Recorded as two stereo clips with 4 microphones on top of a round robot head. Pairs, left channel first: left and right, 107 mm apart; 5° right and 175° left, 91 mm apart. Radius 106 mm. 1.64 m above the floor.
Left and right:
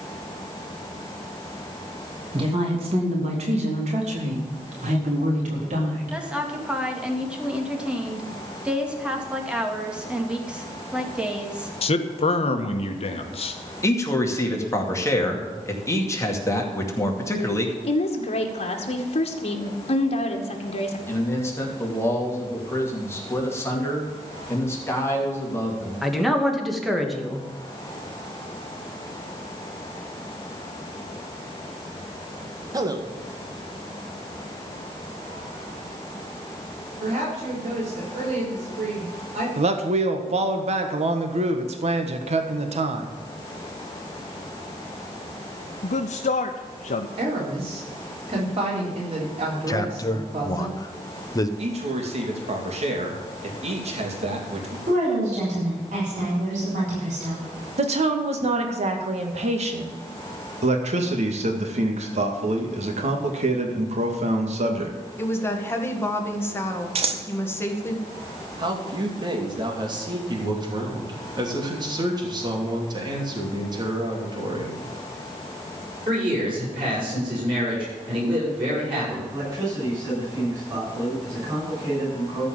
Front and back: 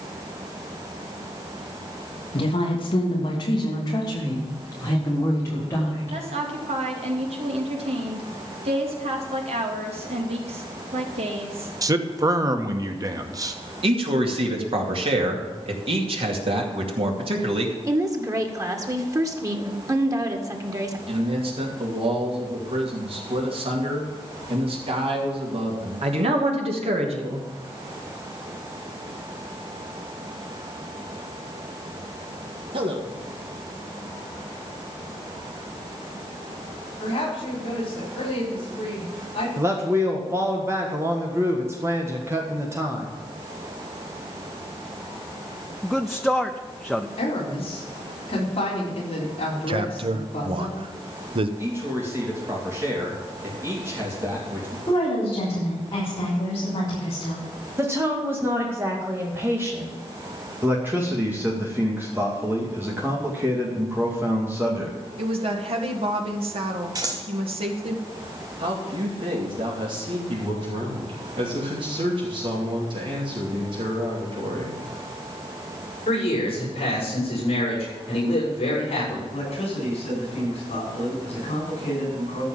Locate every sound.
2.3 s a woman speaking: 40° right, 3 m; by 6.2 s 75° right, 4.5 m
6.1 s a woman speaking: 170° right, 2.5 m
11.8 s a man speaking: 125° left, 1.5 m
13.8 s a man speaking: 155° left, 2.5 m
17.8 s a woman speaking: 120° left, 2 m
21.1 s a man speaking: 155° left, 3 m
26.0 s a man speaking: straight behind, 2.5 m
32.7 s a man speaking: 150° right, 2 m
37.0 s a woman speaking: 50° right, 6.5 m
39.6 s a man speaking: 115° right, 1.6 m
45.8 s a man speaking: 85° left, 0.8 m
47.2 s a woman speaking: 45° right, 4.5 m
49.7 s a man speaking: 150° left, 1.2 m
51.6 s a man speaking: 115° right, 3 m
54.9 s a woman speaking: 65° right, 6.5 m
57.8 s a woman speaking: 115° right, 2 m
60.6 s a man speaking: 110° right, 2 m
65.2 s a woman speaking: 160° left, 2 m
67.0 s scissors: 125° right, 1.3 m
68.6 s a man speaking: 140° right, 3 m
70.3 s a man speaking: 145° right, 3 m
76.1 s a man speaking: 40° right, 7 m
79.3 s a man speaking: 30° right, 7 m